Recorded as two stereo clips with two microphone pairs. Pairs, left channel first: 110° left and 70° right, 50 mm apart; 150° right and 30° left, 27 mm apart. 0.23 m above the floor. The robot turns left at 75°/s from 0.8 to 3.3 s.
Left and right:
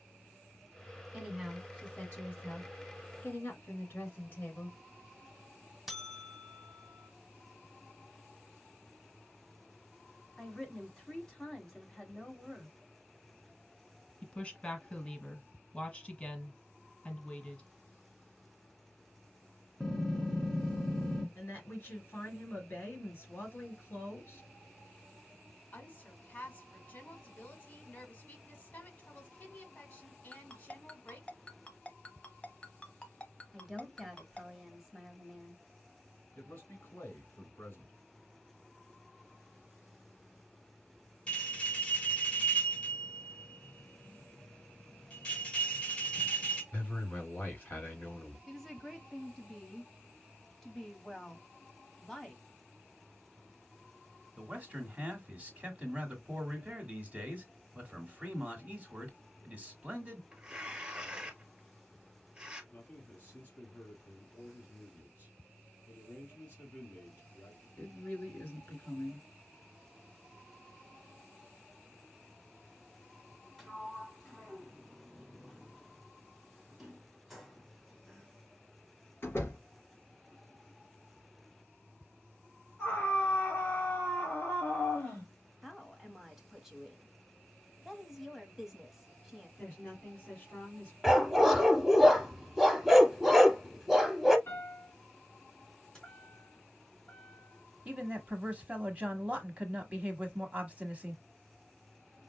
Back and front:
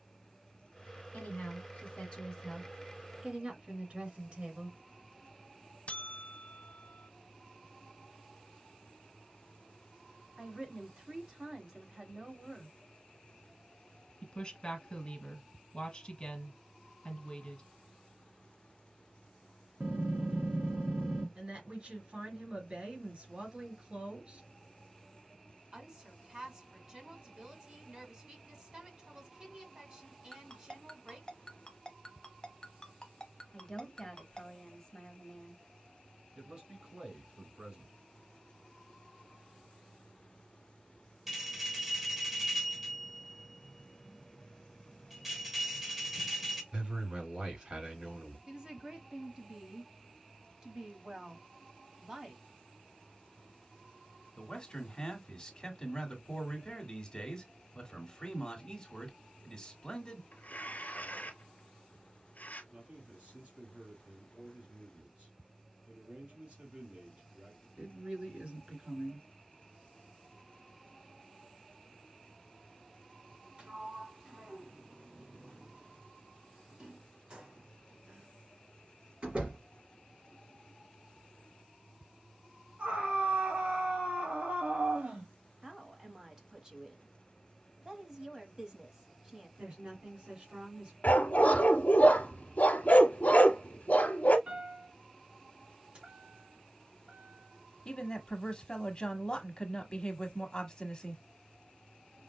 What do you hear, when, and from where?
1.1 s a woman speaking: 135° right, 2 m; by 4.8 s 65° left, 2 m
5.9 s a buzzer: 150° right, 0.6 m
10.4 s a woman speaking: 45° left, 2.0 m
14.2 s a woman speaking: 170° left, 1.2 m
19.8 s typing on a keyboard: 30° left, 1.4 m
21.4 s a woman speaking: 65° left, 3.5 m
25.7 s a woman speaking: 65° left, 1.7 m
30.3 s a ringtone: 165° left, 0.9 m
33.5 s a woman speaking: 140° right, 1.6 m
36.4 s a man speaking: 60° left, 2.5 m
41.3 s a bell: 85° left, 1.4 m
46.7 s a man speaking: 65° left, 2.5 m
48.5 s a woman speaking: 30° left, 1.1 m
54.4 s a man speaking: 100° right, 1.5 m
60.3 s tearing paper: 135° right, 1.0 m
62.7 s a man speaking: 50° left, 3.5 m
67.8 s a woman speaking: 60° left, 3.5 m
73.6 s a sliding door: 20° left, 1.3 m
79.2 s a door slam: 70° left, 3 m
82.8 s a scream: 50° left, 2.5 m
85.6 s a woman speaking: 5° left, 1.0 m
89.6 s a woman speaking: 40° left, 1.9 m
91.0 s a dog barking: 150° right, 1.1 m
94.5 s a piano: 75° left, 2.5 m
95.9 s a chime: 40° left, 1.9 m
97.8 s a woman speaking: 105° right, 1.2 m